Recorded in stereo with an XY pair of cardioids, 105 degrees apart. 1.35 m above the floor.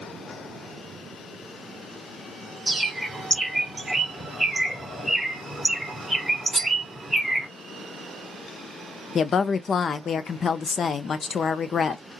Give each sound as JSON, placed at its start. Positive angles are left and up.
{"t": 2.7, "sound": "a bird", "azimuth_deg": -15, "distance_m": 2.5}
{"t": 6.5, "sound": "cutlery clinking", "azimuth_deg": -15, "distance_m": 3.0}
{"t": 9.2, "sound": "a woman speaking", "azimuth_deg": 40, "distance_m": 0.6}